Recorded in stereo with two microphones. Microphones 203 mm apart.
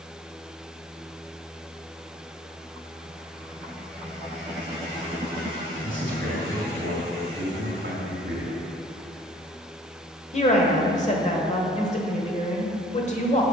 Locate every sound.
5.8 s a man speaking: 60° right (ahead or behind), 2 m
10.3 s a woman speaking: 35° left (ahead or behind), 1.2 m